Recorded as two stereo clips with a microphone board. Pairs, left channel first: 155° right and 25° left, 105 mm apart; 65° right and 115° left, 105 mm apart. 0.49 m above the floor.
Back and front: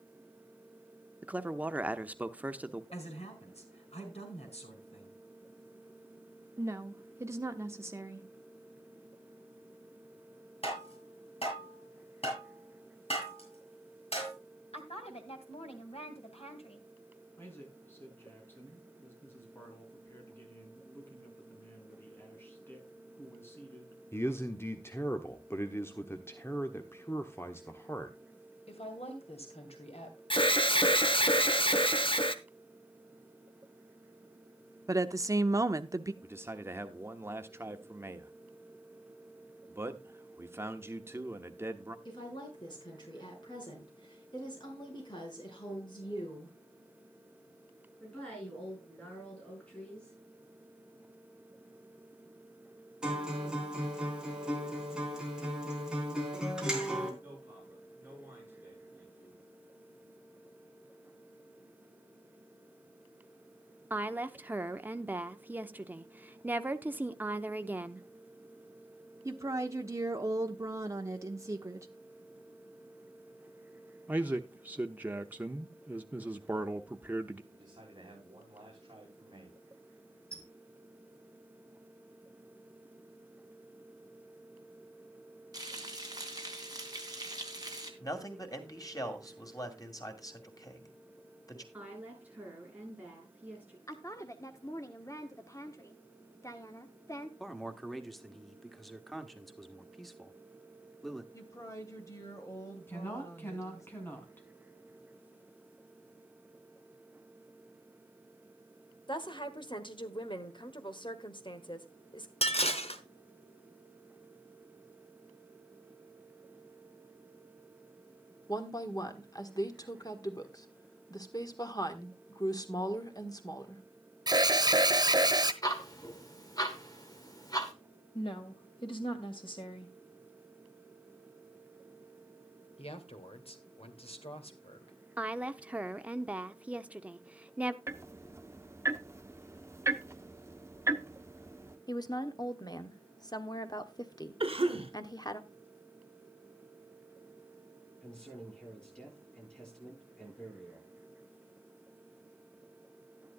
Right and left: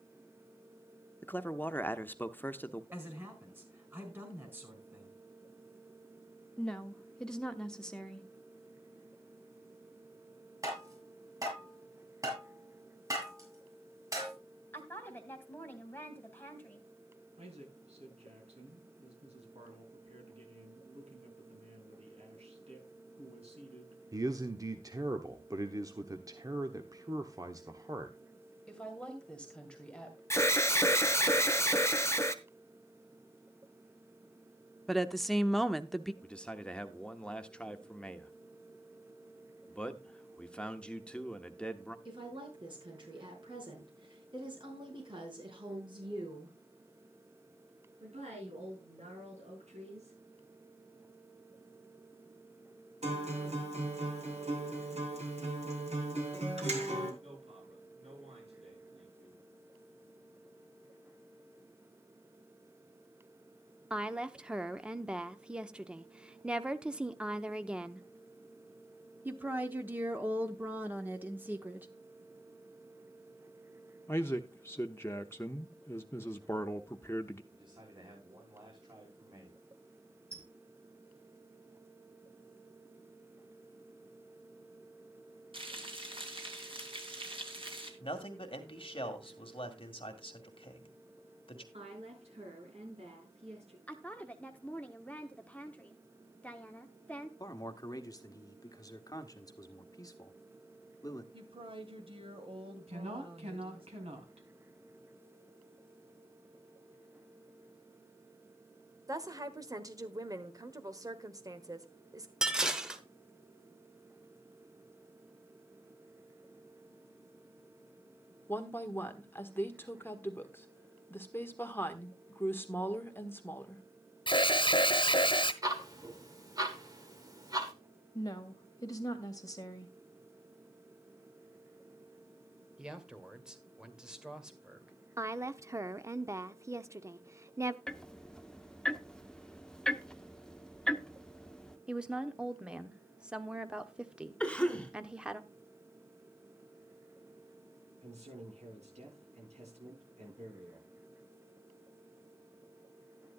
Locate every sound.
1.2 s a man speaking: 30° right, 0.7 m
2.9 s a man speaking: 175° right, 4.5 m
6.6 s a woman speaking: 10° left, 1.1 m
10.6 s tapping: 170° left, 7.5 m
14.7 s a woman speaking: 135° right, 2.5 m
17.4 s a man speaking: 135° left, 5 m
24.1 s a man speaking: 150° left, 0.9 m
28.7 s a woman speaking: 145° right, 2.5 m
30.3 s an alarm: 130° right, 1.0 m
34.9 s a woman speaking: 20° left, 0.7 m
36.2 s a man speaking: straight ahead, 1.1 m
42.0 s a woman speaking: 155° left, 6.5 m
48.0 s a woman speaking: 120° left, 7 m
53.0 s a guitar: 105° left, 3.5 m
57.2 s a man speaking: 95° left, 8.5 m
63.9 s a woman speaking: 50° left, 0.8 m
69.2 s a woman speaking: 55° left, 0.9 m
74.1 s a man speaking: 30° right, 0.7 m
77.5 s a man speaking: 70° left, 4.5 m
80.3 s a squeak: 120° left, 3 m
85.5 s frying: 75° left, 2.5 m
88.0 s a man speaking: 100° right, 2 m
91.7 s a woman speaking: 100° left, 7.5 m
93.9 s a woman speaking: 130° right, 1.1 m
97.4 s a man speaking: 70° right, 1.4 m
101.3 s a woman speaking: 145° left, 3 m
102.9 s a woman speaking: 130° left, 4.5 m
109.1 s a woman speaking: 165° left, 1.4 m
112.4 s dishes clattering: 165° right, 1.1 m
118.5 s a woman speaking: 125° right, 1.5 m
124.3 s an alarm: 25° right, 1.1 m
125.6 s ticking: 160° left, 2 m
128.2 s a woman speaking: 120° right, 2 m
132.8 s a man speaking: 165° right, 1.7 m
135.2 s a woman speaking: 85° left, 0.7 m
137.9 s ticking: 10° left, 0.7 m
141.9 s a woman speaking: 170° right, 1.0 m
144.4 s a cough: 10° left, 1.6 m
148.0 s a man speaking: 120° left, 9 m